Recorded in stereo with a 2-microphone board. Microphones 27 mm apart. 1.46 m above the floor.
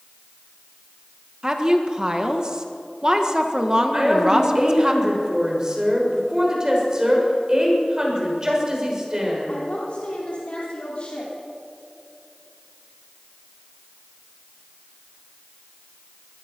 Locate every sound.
1.4 s a woman speaking: 25° right (ahead or behind), 1.5 m
3.9 s a woman speaking: 25° right (ahead or behind), 6 m
9.5 s a woman speaking: 45° left (ahead or behind), 4 m